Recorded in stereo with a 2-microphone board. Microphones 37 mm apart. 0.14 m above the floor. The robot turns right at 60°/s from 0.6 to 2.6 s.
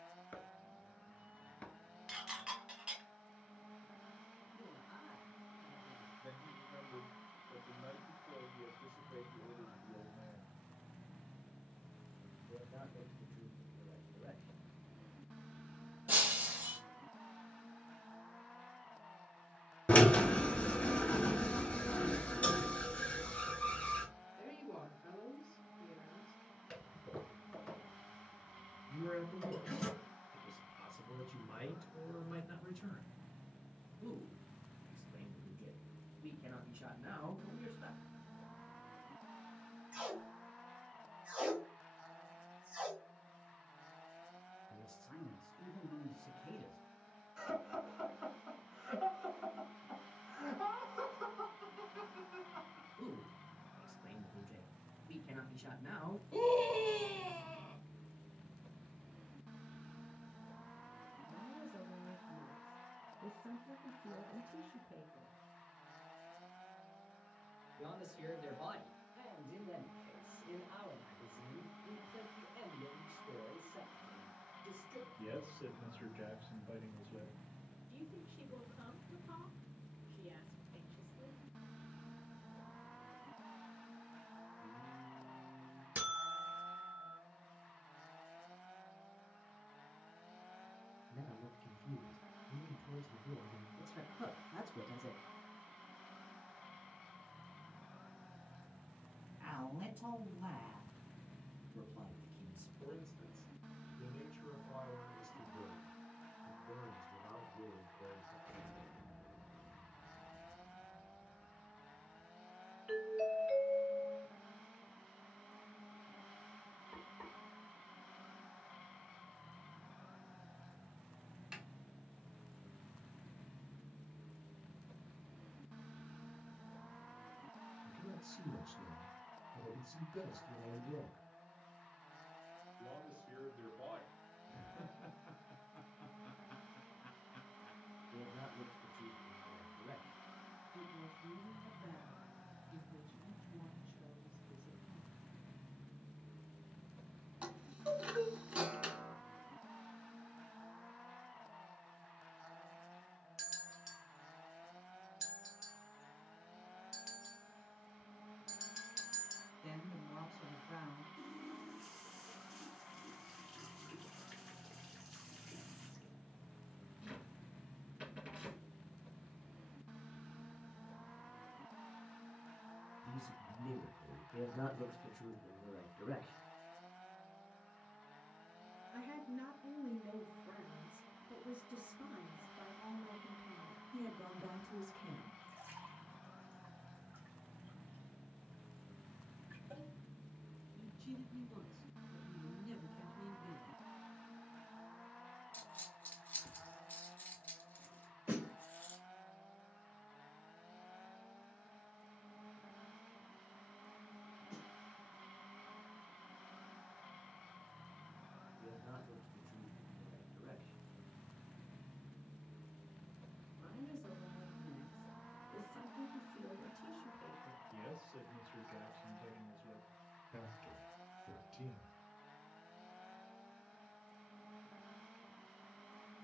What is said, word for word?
Then he remembered that the night before he had disobeyed the orders of the old man. Well, that looks to move in the right direction. There you are, fellows, he announced. You were at the wharf. It was possible that you might or might not return. Who? Explain when you get it. We cannot be shot now, for we are stuck. There is silence. Even these cicadas. Who? Explain when you get it. We cannot be shot now. Vials of live moths with something concealed in tissue paper. Beyond the sphere of their body. And in any case, in our magazine, we print the end of each story separately. Distribute. Yes, said Mister Jackson, biting his lip. Do you think she will come, Papa? She asked anxiously. Mm. Netta looked confused, moving towards the door then. It's her cook. That's what does it. A little lad, replied the king's. For instance, the nature of fire is to burn. It burns without will or intent. I cannot see much now, but I can see best when I am drunk. Beyond the sphere of their body. They had not looked the truth in the right direction. It was really a battle in which each one chose his opponent. Then the marks on the ground these miracles, they had not looked the truth in the right direction. I had not only no friends, but was despised by all my companions. He had gone back to his camp. You cheated me once, but you will never catch me again. They had not looked the truth in the right direction. Miners arrived next with something concealed in tissue paper. Yes, said Mister Jackson, biting his lip. Chapter thirteen.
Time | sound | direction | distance
0.3 | chopping | 55° left (ahead or behind) | 0.6 m
2.1 | dishes clattering | 5° right (ahead or behind) | 1.1 m
4.5 | a woman speaking | 10° left (ahead or behind) | 1.9 m
6.2 | a man speaking | 45° right (ahead or behind) | 2.5 m
12.5 | a man speaking | 55° right (ahead or behind) | 2.5 m
16.1 | breaking glass | 60° right (ahead or behind) | 1.2 m
19.9 | a drill | 35° left (ahead or behind) | 0.9 m
24.4 | a woman speaking | 5° left (ahead or behind) | 1.5 m
26.7 | a toilet flushing | 15° left (ahead or behind) | 1.5 m
28.9 | a man speaking | 5° right (ahead or behind) | 1.6 m
34.0 | a man speaking | 35° right (ahead or behind) | 1.8 m
39.9 | tape being pulled | 35° right (ahead or behind) | 1.3 m
44.7 | a man speaking | 20° left (ahead or behind) | 1.1 m
47.4 | laughter | 20° right (ahead or behind) | 1.1 m
53.0 | a man speaking | 10° right (ahead or behind) | 1.2 m
56.3 | a scream | 25° left (ahead or behind) | 1.1 m
61.2 | a woman speaking | 40° right (ahead or behind) | 1.8 m
67.8 | a man speaking | 20° right (ahead or behind) | 1.2 m
69.2 | a man speaking | 50° right (ahead or behind) | 2.5 m
75.2 | a man speaking | 45° right (ahead or behind) | 2 m
77.9 | a woman speaking | 55° right (ahead or behind) | 2 m
84.6 | singing | 60° right (ahead or behind) | 1.9 m
86.0 | a buzzer | 60° right (ahead or behind) | 0.6 m
91.1 | a man speaking | 15° left (ahead or behind) | 1.7 m
93.8 | a woman speaking | 5° right (ahead or behind) | 1.4 m
99.4 | a man speaking | 55° right (ahead or behind) | 2 m
102.8 | a man speaking | 15° left (ahead or behind) | 1.1 m
108.5 | an explosion | 60° right (ahead or behind) | 1.9 m
112.9 | a doorbell | 30° right (ahead or behind) | 2.5 m
116.9 | frying | 65° right (ahead or behind) | 2.5 m
121.5 | a snare drum | 20° right (ahead or behind) | 0.7 m
127.8 | a man speaking | 5° left (ahead or behind) | 1.6 m
132.8 | a man speaking | 40° right (ahead or behind) | 1.4 m
134.5 | laughter | 30° left (ahead or behind) | 1.2 m
138.1 | a man speaking | 35° right (ahead or behind) | 1.6 m
140.7 | a woman speaking | 35° right (ahead or behind) | 1.9 m
147.4 | a chime | 35° right (ahead or behind) | 0.5 m
153.4 | a bell | 15° right (ahead or behind) | 1.1 m
159.6 | a woman speaking | centre (ahead or behind) | 1.6 m
161.2 | a running tap | 10° right (ahead or behind) | 1.3 m
167.0 | a cupboard door | 35° right (ahead or behind) | 2.0 m
173.0 | a man speaking | centre (ahead or behind) | 1.5 m
174.3 | a man speaking | 5° left (ahead or behind) | 1.6 m
178.9 | a woman speaking | 40° right (ahead or behind) | 2 m
183.9 | a woman speaking | 5° right (ahead or behind) | 1.6 m
185.4 | a splash | 75° right (ahead or behind) | 2 m
190.8 | a man speaking | centre (ahead or behind) | 1.2 m
195.5 | a dropped coin | 50° left (ahead or behind) | 0.6 m
198.3 | a snare drum | 75° right (ahead or behind) | 2 m
204.5 | a snare drum | 20° right (ahead or behind) | 1.2 m
208.6 | a man speaking | 25° right (ahead or behind) | 1.2 m
213.6 | a woman speaking | 5° left (ahead or behind) | 1.6 m
217.7 | a man speaking | 45° right (ahead or behind) | 2 m
220.3 | a man speaking | 10° right (ahead or behind) | 1.3 m